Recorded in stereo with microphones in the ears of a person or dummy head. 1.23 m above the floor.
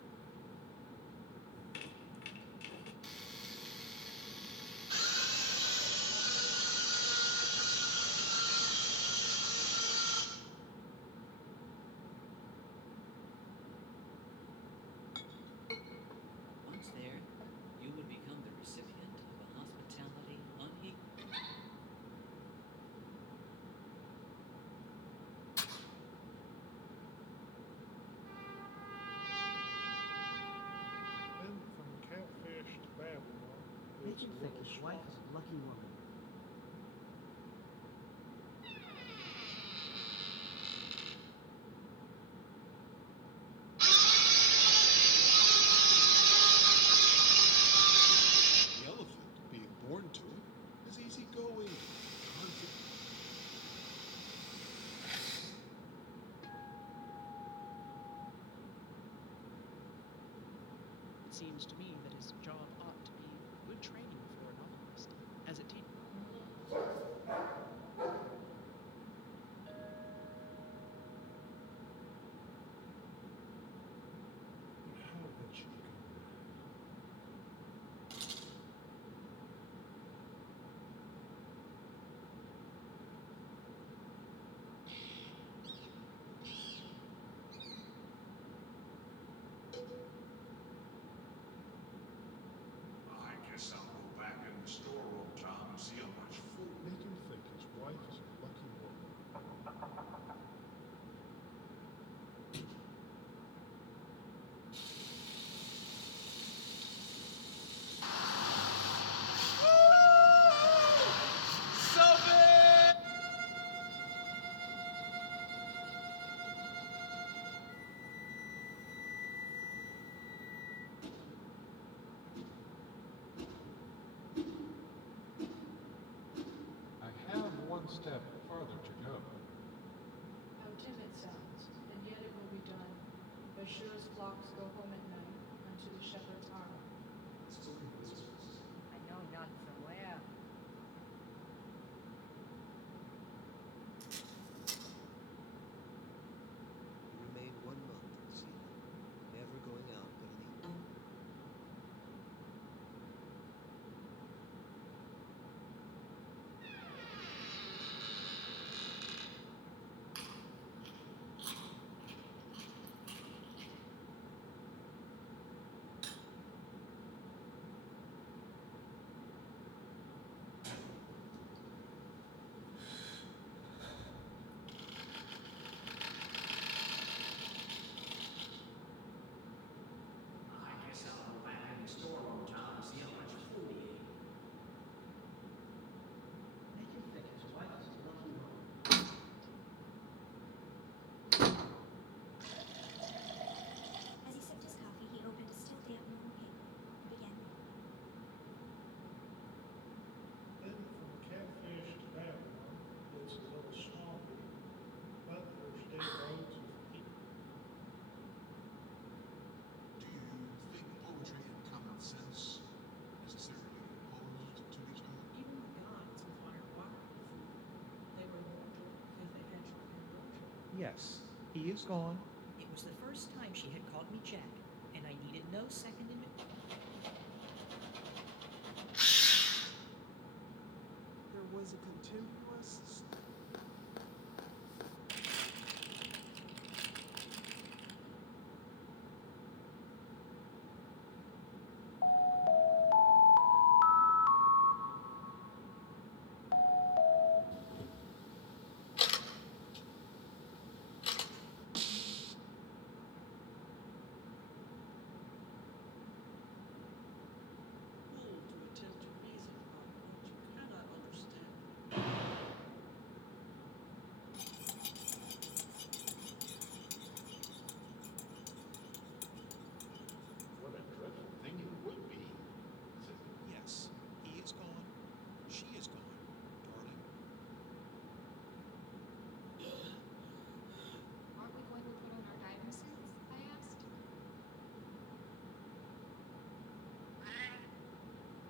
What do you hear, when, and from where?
1.5 s a squeak: 55° left (ahead or behind), 1.4 m
3.0 s a buzzer: centre (ahead or behind), 1.9 m
4.9 s a scream: 30° right (ahead or behind), 8 m
15.2 s a clink: 15° left (ahead or behind), 1.2 m
16.6 s a man speaking: 45° right (ahead or behind), 1.6 m
21.2 s a giggle: 60° right (ahead or behind), 9 m
25.6 s breaking glass: 20° left (ahead or behind), 5 m
28.2 s a trumpet: 85° right, 6.5 m
31.4 s a man speaking: 15° left (ahead or behind), 1.3 m
34.0 s a man speaking: 70° left (ahead or behind), 0.7 m
38.6 s a squeak: 10° right (ahead or behind), 4 m
43.8 s a scream: 50° right (ahead or behind), 7 m
48.8 s a man speaking: 35° left (ahead or behind), 0.8 m
51.7 s a buzzer: 5° right (ahead or behind), 8 m
56.4 s a guitar: 15° left (ahead or behind), 0.9 m
61.2 s a woman speaking: 60° left (ahead or behind), 0.6 m
65.9 s a dog barking: 50° right (ahead or behind), 10 m
69.7 s a clink: 15° right (ahead or behind), 8.5 m
74.8 s a man speaking: 45° right (ahead or behind), 3 m
78.1 s a camera shutter: 35° right (ahead or behind), 6 m
84.9 s a bird: 20° right (ahead or behind), 6.5 m
89.7 s a cowbell: 25° left (ahead or behind), 1.7 m
93.0 s a man speaking: 80° right, 8.5 m
96.8 s a man speaking: 30° left (ahead or behind), 4 m
99.3 s knocking: 5° right (ahead or behind), 6.5 m
102.5 s a thud: 30° left (ahead or behind), 1.8 m
104.7 s frying: 30° right (ahead or behind), 5 m
108.0 s a shout: 75° left (ahead or behind), 0.9 m
113.0 s a violin: 50° right (ahead or behind), 7.5 m
117.7 s a flute: 50° left (ahead or behind), 1.2 m
121.0 s a whoosh: 60° right (ahead or behind), 8.5 m
127.0 s a man speaking: 30° left (ahead or behind), 3.5 m
130.6 s a woman speaking: 20° right (ahead or behind), 3.5 m
137.4 s a man speaking: 85° right, 7.5 m
138.9 s a man speaking: 10° left (ahead or behind), 1.5 m
144.0 s tape being pulled: 80° right, 4.5 m
147.1 s a man speaking: 15° left (ahead or behind), 0.7 m
150.6 s a piano: centre (ahead or behind), 1.3 m
156.6 s a squeak: 60° right (ahead or behind), 5 m
160.2 s chewing: 85° right, 10 m
166.0 s cutlery clinking: 65° right (ahead or behind), 1.1 m
170.6 s breathing: 55° right (ahead or behind), 5.5 m
174.7 s a squeak: 10° right (ahead or behind), 6.5 m
180.5 s a man speaking: 85° right, 8.5 m
186.7 s a man speaking: 90° right, 8 m
188.8 s a door slam: 50° right (ahead or behind), 1.0 m
192.4 s a running tap: 40° right (ahead or behind), 1.9 m
194.2 s a woman speaking: 75° left (ahead or behind), 1.5 m
200.6 s a man speaking: 50° right (ahead or behind), 7.5 m
206.0 s whispering: 15° right (ahead or behind), 0.6 m
210.0 s a man speaking: 30° right (ahead or behind), 9 m
215.3 s a woman speaking: 85° right, 6 m
220.7 s a man speaking: 10° right (ahead or behind), 0.6 m
222.6 s a man speaking: 50° right (ahead or behind), 1.2 m
226.4 s a rattle: 75° right (ahead or behind), 7 m
228.9 s a drill: 10° left (ahead or behind), 3 m
231.3 s a woman speaking: 60° right (ahead or behind), 0.5 m
233.1 s dripping: 50° left (ahead or behind), 0.9 m
235.1 s crumpling: 65° right (ahead or behind), 1.5 m
242.0 s an alarm: 65° left (ahead or behind), 1.0 m
247.5 s a camera shutter: 35° left (ahead or behind), 1.9 m
251.8 s a snare drum: 30° right (ahead or behind), 1.1 m
258.1 s a woman speaking: 75° right (ahead or behind), 3 m
261.9 s an alarm: 40° right (ahead or behind), 9.5 m
264.3 s cutlery clinking: 55° left (ahead or behind), 1.6 m
270.6 s a man speaking: centre (ahead or behind), 5.5 m
273.4 s a man speaking: 35° right (ahead or behind), 0.9 m
279.6 s breathing: 45° right (ahead or behind), 0.5 m
281.4 s a woman speaking: 80° left, 3 m
287.2 s a cat meowing: 60° right (ahead or behind), 0.9 m